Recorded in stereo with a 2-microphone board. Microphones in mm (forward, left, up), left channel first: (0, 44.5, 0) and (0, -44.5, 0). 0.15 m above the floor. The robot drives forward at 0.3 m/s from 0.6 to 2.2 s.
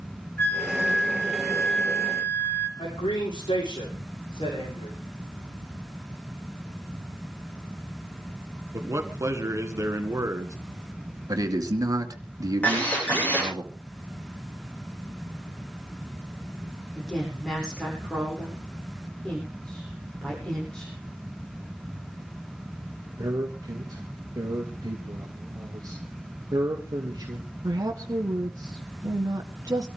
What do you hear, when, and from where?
0.4 s a flute: 25° left (ahead or behind), 1.3 m
2.8 s a man speaking: 85° left, 9.5 m
8.7 s a man speaking: 35° right (ahead or behind), 1.9 m
11.3 s a man speaking: 45° right (ahead or behind), 2 m
12.6 s a drill: 20° left (ahead or behind), 9.5 m
16.9 s a woman speaking: 10° left (ahead or behind), 8.5 m
23.2 s a man speaking: 45° right (ahead or behind), 2 m
27.6 s a woman speaking: 40° right (ahead or behind), 1.5 m